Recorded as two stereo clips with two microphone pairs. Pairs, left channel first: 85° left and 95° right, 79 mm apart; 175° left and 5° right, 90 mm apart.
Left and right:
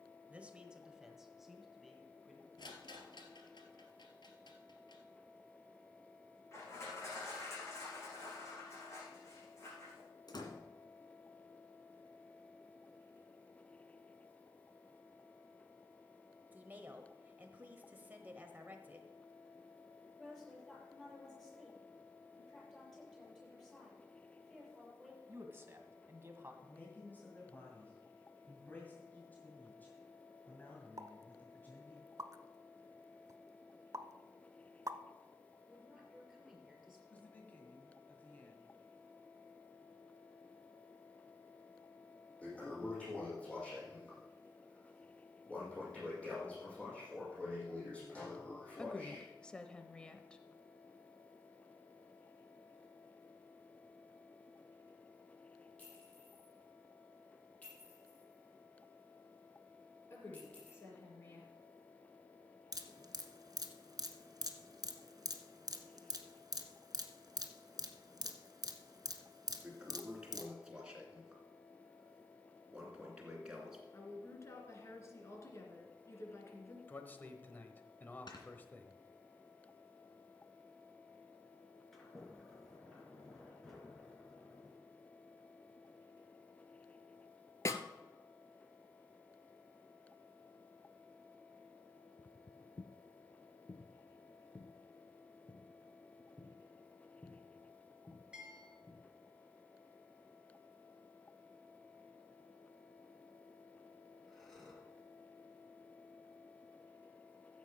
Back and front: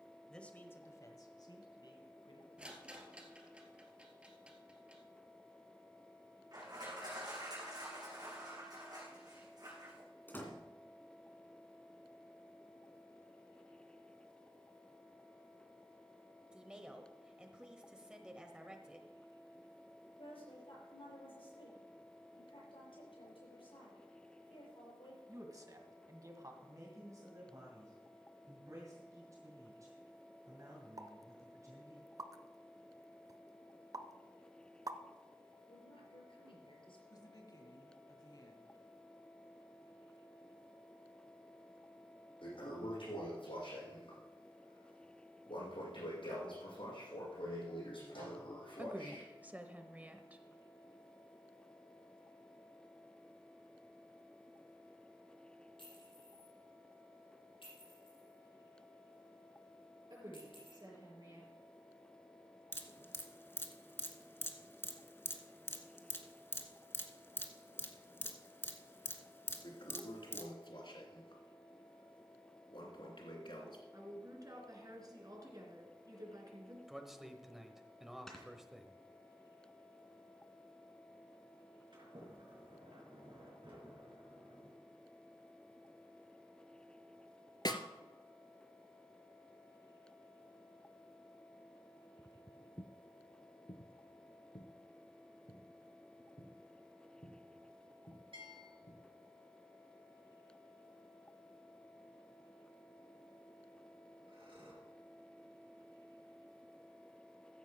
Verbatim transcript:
This means of defense. See? They, Email, and please to send it as directed. Rosie thought mother was asleep and crept on tiptoe to her side, fearful of waking. You accept and give Hawk nakedness of their bodies, embrace each in each, amalgamated with the virginity. We're not we're coming here because it was the beginning of the end. The Gerber toilet flushing. one point two eight gallons per flush, four point eight liters per flush. Agreed, said Henriette. Agreed, said Henriette. The Gerber toilet flushing. one point two eight gallons. I will root out the heresy altogether, either by convincing. Short sleeve tonight, and off first thing.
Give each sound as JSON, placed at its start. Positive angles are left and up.
{"t": 0.3, "sound": "a man speaking", "azimuth_deg": -115, "distance_m": 1.2}
{"t": 2.6, "sound": "a rattle", "azimuth_deg": 70, "distance_m": 1.6}
{"t": 6.5, "sound": "crushing", "azimuth_deg": 35, "distance_m": 6.0}
{"t": 10.3, "sound": "a door slam", "azimuth_deg": 105, "distance_m": 2.5}
{"t": 16.5, "sound": "a woman speaking", "azimuth_deg": -70, "distance_m": 1.0}
{"t": 20.2, "sound": "a woman speaking", "azimuth_deg": 175, "distance_m": 6.5}
{"t": 25.3, "sound": "a man speaking", "azimuth_deg": -40, "distance_m": 1.8}
{"t": 26.6, "sound": "a man speaking", "azimuth_deg": 30, "distance_m": 2.5}
{"t": 31.0, "sound": "a pop", "azimuth_deg": -50, "distance_m": 0.6}
{"t": 35.7, "sound": "a woman speaking", "azimuth_deg": 175, "distance_m": 5.0}
{"t": 37.1, "sound": "a woman speaking", "azimuth_deg": 155, "distance_m": 1.9}
{"t": 42.4, "sound": "a toilet flushing", "azimuth_deg": 160, "distance_m": 6.5}
{"t": 48.8, "sound": "a woman speaking", "azimuth_deg": 25, "distance_m": 0.9}
{"t": 55.8, "sound": "a clink", "azimuth_deg": 165, "distance_m": 6.5}
{"t": 60.1, "sound": "a woman speaking", "azimuth_deg": 35, "distance_m": 6.5}
{"t": 62.7, "sound": "dripping", "azimuth_deg": -125, "distance_m": 1.2}
{"t": 69.6, "sound": "a toilet flushing", "azimuth_deg": -170, "distance_m": 2.5}
{"t": 73.9, "sound": "a woman speaking", "azimuth_deg": 35, "distance_m": 3.0}
{"t": 76.9, "sound": "a man speaking", "azimuth_deg": 75, "distance_m": 1.1}
{"t": 78.3, "sound": "snoring", "azimuth_deg": 90, "distance_m": 2.5}
{"t": 81.9, "sound": "a sliding door", "azimuth_deg": 0, "distance_m": 4.0}
{"t": 87.7, "sound": "a snare drum", "azimuth_deg": 135, "distance_m": 0.9}
{"t": 92.2, "sound": "footsteps", "azimuth_deg": 90, "distance_m": 0.6}
{"t": 98.3, "sound": "a bell", "azimuth_deg": -15, "distance_m": 3.0}
{"t": 104.3, "sound": "breathing", "azimuth_deg": 5, "distance_m": 4.5}